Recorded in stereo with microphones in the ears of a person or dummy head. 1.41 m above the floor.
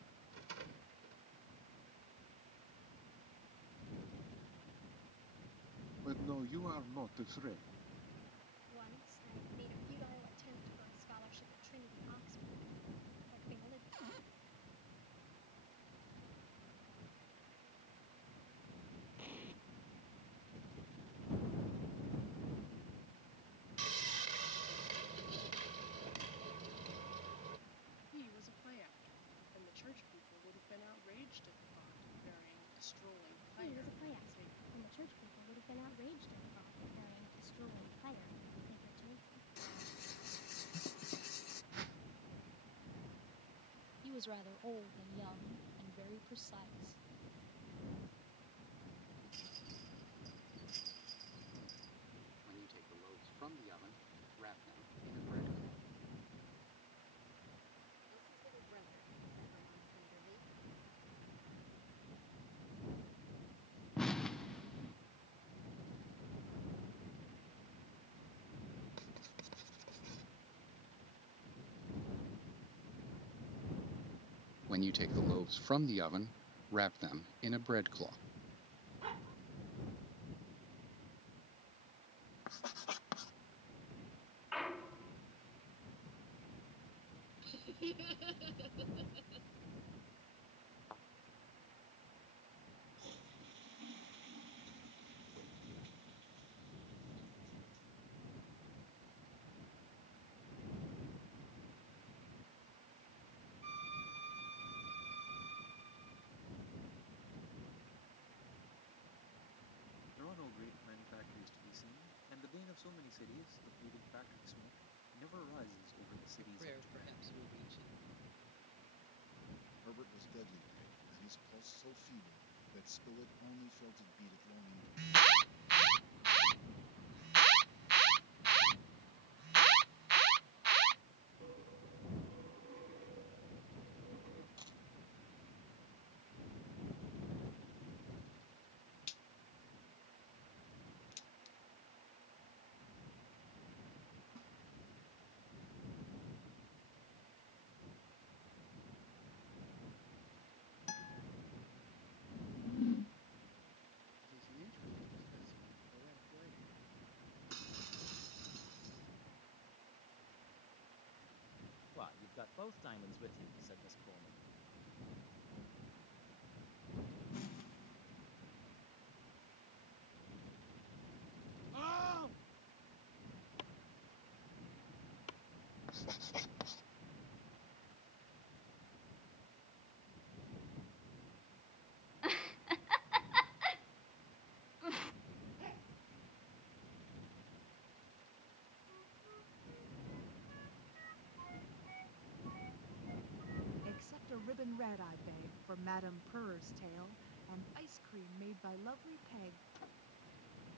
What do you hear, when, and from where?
0.3 s a rattle: 80° right
6.0 s a man speaking: 25° right (ahead or behind)
8.7 s a woman speaking: 45° right (ahead or behind)
13.9 s a cupboard door: 60° right (ahead or behind)
19.2 s an explosion: 5° right (ahead or behind)
23.8 s sawing: 40° right (ahead or behind)
28.1 s a woman speaking: 55° left (ahead or behind)
33.6 s a woman speaking: 80° left
39.6 s scissors: 50° left (ahead or behind)
41.7 s a whoosh: 60° right (ahead or behind)
44.0 s a woman speaking: 30° right (ahead or behind)
49.3 s a rattle: 50° right (ahead or behind)
52.5 s a man speaking: 25° right (ahead or behind)
58.1 s a woman speaking: 70° right (ahead or behind)
64.0 s an explosion: 5° left (ahead or behind)
69.0 s writing: 70° right (ahead or behind)
74.7 s a man speaking: 20° right (ahead or behind)
79.0 s a dog barking: 35° right (ahead or behind)
82.5 s writing: 70° left (ahead or behind)
84.5 s a clunk: centre (ahead or behind)
87.4 s laughter: 30° right (ahead or behind)
90.9 s a thud: 10° left (ahead or behind)
93.0 s a toilet flushing: 65° right (ahead or behind)
103.6 s a violin: 30° right (ahead or behind)
110.2 s a man speaking: 70° left (ahead or behind)
116.4 s a man speaking: 55° right (ahead or behind)
119.8 s a man speaking: 60° left (ahead or behind)
125.0 s an alarm: 55° right (ahead or behind)
131.4 s a dropped coin: 60° right (ahead or behind)
134.6 s a dropped coin: 25° right (ahead or behind)
139.1 s a crack: 45° left (ahead or behind)
144.3 s a snare drum: 90° right
150.9 s a guitar: 40° left (ahead or behind)
152.3 s a whoosh: 65° left (ahead or behind)
154.2 s a man speaking: 60° right (ahead or behind)
157.5 s breaking glass: 85° right
161.9 s a man speaking: 35° left (ahead or behind)
167.3 s an explosion: 45° left (ahead or behind)
171.7 s a scream: 80° right
173.6 s chopping: 40° left (ahead or behind)
175.9 s writing: 20° left (ahead or behind)
182.2 s a giggle: centre (ahead or behind)
185.6 s a dog barking: 45° right (ahead or behind)
188.9 s a flute: 50° right (ahead or behind)
193.8 s a woman speaking: 75° right (ahead or behind)
199.7 s a sliding door: 70° left (ahead or behind)